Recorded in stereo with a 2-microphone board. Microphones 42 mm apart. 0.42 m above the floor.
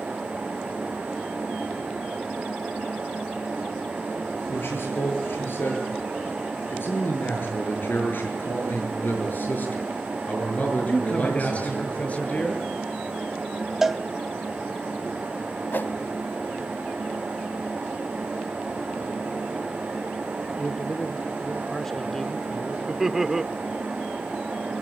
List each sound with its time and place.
4.5 s a man speaking: 70° left (ahead or behind), 9 m; by 11.9 s 40° left (ahead or behind), 6.5 m
10.9 s a man speaking: 35° left (ahead or behind), 6.5 m
13.8 s a cowbell: 10° right (ahead or behind), 0.9 m
15.7 s a whoosh: 55° left (ahead or behind), 1.0 m
20.6 s a man speaking: 10° left (ahead or behind), 0.8 m
22.9 s laughter: 10° right (ahead or behind), 0.8 m